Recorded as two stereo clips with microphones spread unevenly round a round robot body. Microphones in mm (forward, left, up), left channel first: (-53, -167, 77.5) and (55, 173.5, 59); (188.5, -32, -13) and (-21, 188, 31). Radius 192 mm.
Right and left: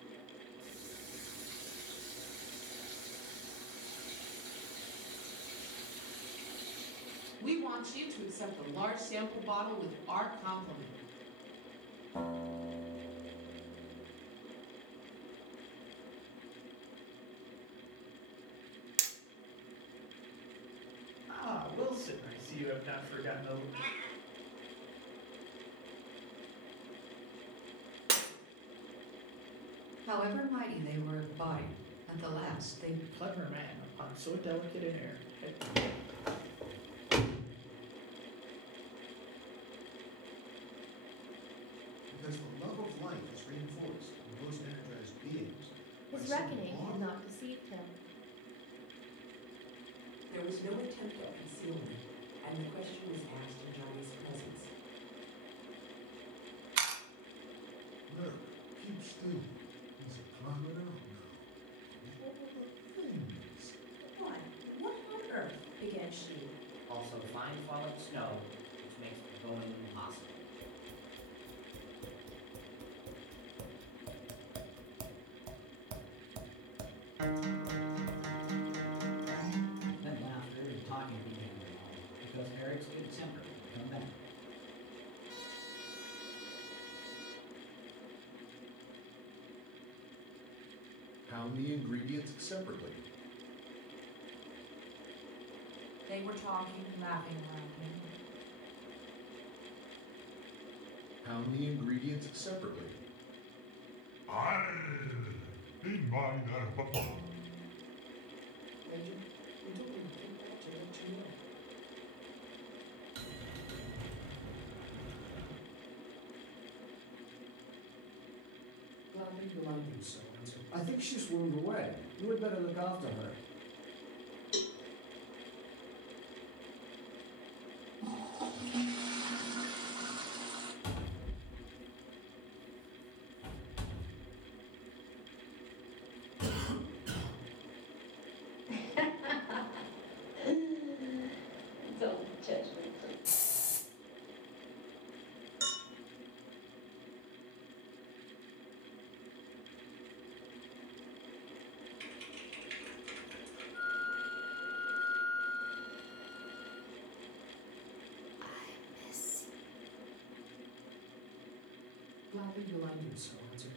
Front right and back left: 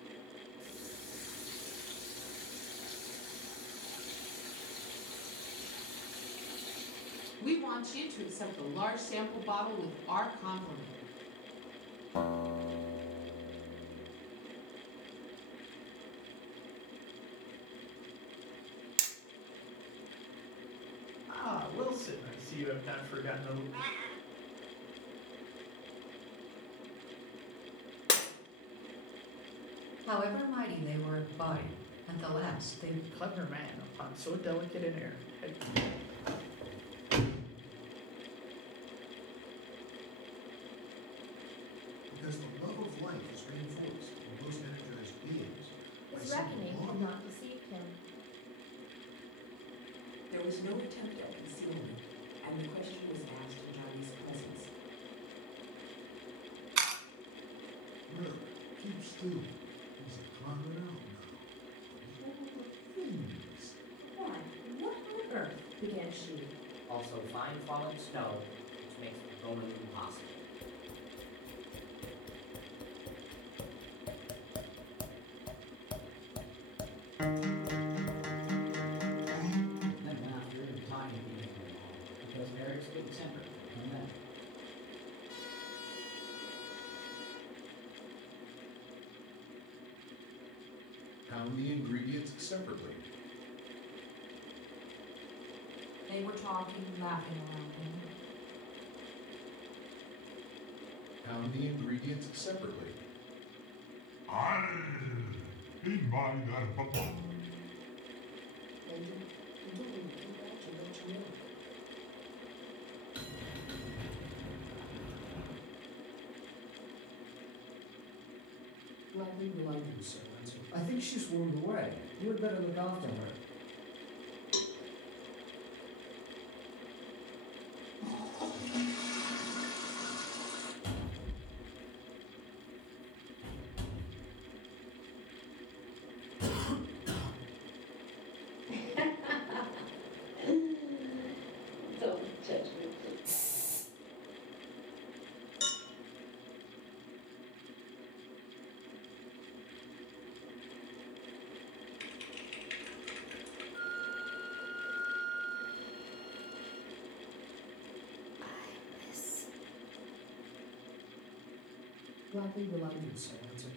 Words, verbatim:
We want you to accept a large sample bottle with our compliment. Ah, Wilson, I see you have not forgotten a little. However mighty they were of body, at the last they clever man upon so delicate an air. Because the love of life is reinforced in most energized beings. His reckoning had not deceived him. There was no attempt at concealment, and the question was asked in Johnny's presence. Look, keep still. He's a climbing out now. What were the things? Why, what on earth? Began she. Also, fine falling snow, which makes going impossible. Pound the ingredients separately. They were talking, laughing around him. Pound the ingredients separately. I in mind that papa. Not even London, sir. I think she's swooned away. You had better look after her. Don't judge me, please. Gladly will I do so.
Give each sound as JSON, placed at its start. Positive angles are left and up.
{"t": 0.6, "sound": "a running tap", "azimuth_deg": 10, "distance_m": 1.5}
{"t": 7.4, "sound": "a woman speaking", "azimuth_deg": 5, "distance_m": 2.5}
{"t": 12.2, "sound": "a guitar", "azimuth_deg": -25, "distance_m": 0.6}
{"t": 19.0, "sound": "hammering", "azimuth_deg": 105, "distance_m": 0.6}
{"t": 21.3, "sound": "a man speaking", "azimuth_deg": 15, "distance_m": 2.5}
{"t": 23.7, "sound": "a cat meowing", "azimuth_deg": 135, "distance_m": 0.6}
{"t": 28.1, "sound": "breaking glass", "azimuth_deg": 10, "distance_m": 2.5}
{"t": 30.1, "sound": "a woman speaking", "azimuth_deg": 10, "distance_m": 1.8}
{"t": 33.0, "sound": "a man speaking", "azimuth_deg": 30, "distance_m": 0.9}
{"t": 35.6, "sound": "a door slam", "azimuth_deg": 155, "distance_m": 0.6}
{"t": 42.1, "sound": "a man speaking", "azimuth_deg": -20, "distance_m": 1.7}
{"t": 46.1, "sound": "a woman speaking", "azimuth_deg": -55, "distance_m": 0.9}
{"t": 50.3, "sound": "a woman speaking", "azimuth_deg": -5, "distance_m": 2.5}
{"t": 56.8, "sound": "a camera shutter", "azimuth_deg": 100, "distance_m": 1.0}
{"t": 58.1, "sound": "a man speaking", "azimuth_deg": 95, "distance_m": 1.2}
{"t": 64.2, "sound": "a woman speaking", "azimuth_deg": -135, "distance_m": 1.6}
{"t": 66.9, "sound": "a man speaking", "azimuth_deg": 20, "distance_m": 1.7}
{"t": 70.6, "sound": "tapping", "azimuth_deg": 35, "distance_m": 0.6}
{"t": 77.2, "sound": "a guitar", "azimuth_deg": 45, "distance_m": 1.0}
{"t": 80.0, "sound": "a man speaking", "azimuth_deg": -90, "distance_m": 1.8}
{"t": 85.3, "sound": "a trumpet", "azimuth_deg": -80, "distance_m": 2.0}
{"t": 91.3, "sound": "a man speaking", "azimuth_deg": -20, "distance_m": 1.2}
{"t": 96.1, "sound": "a woman speaking", "azimuth_deg": 10, "distance_m": 2.5}
{"t": 101.2, "sound": "a man speaking", "azimuth_deg": 5, "distance_m": 1.4}
{"t": 104.3, "sound": "singing", "azimuth_deg": -65, "distance_m": 0.7}
{"t": 106.9, "sound": "a clunk", "azimuth_deg": 120, "distance_m": 0.9}
{"t": 108.8, "sound": "a man speaking", "azimuth_deg": 75, "distance_m": 1.1}
{"t": 113.2, "sound": "a bell", "azimuth_deg": 45, "distance_m": 0.7}
{"t": 119.1, "sound": "a man speaking", "azimuth_deg": -65, "distance_m": 1.8}
{"t": 120.7, "sound": "a man speaking", "azimuth_deg": -45, "distance_m": 1.2}
{"t": 124.5, "sound": "a cowbell", "azimuth_deg": -45, "distance_m": 0.9}
{"t": 128.0, "sound": "a toilet flushing", "azimuth_deg": 10, "distance_m": 0.5}
{"t": 130.8, "sound": "a cupboard door", "azimuth_deg": -90, "distance_m": 1.2}
{"t": 136.4, "sound": "a cough", "azimuth_deg": 25, "distance_m": 1.9}
{"t": 138.7, "sound": "laughter", "azimuth_deg": -125, "distance_m": 1.9}
{"t": 143.2, "sound": "a hiss", "azimuth_deg": -155, "distance_m": 0.9}
{"t": 145.6, "sound": "a clink", "azimuth_deg": -5, "distance_m": 0.8}
{"t": 152.0, "sound": "typing on a keyboard", "azimuth_deg": 10, "distance_m": 2.5}
{"t": 153.7, "sound": "a flute", "azimuth_deg": 10, "distance_m": 2.5}
{"t": 158.4, "sound": "whispering", "azimuth_deg": -130, "distance_m": 1.5}
{"t": 162.3, "sound": "a man speaking", "azimuth_deg": 45, "distance_m": 1.5}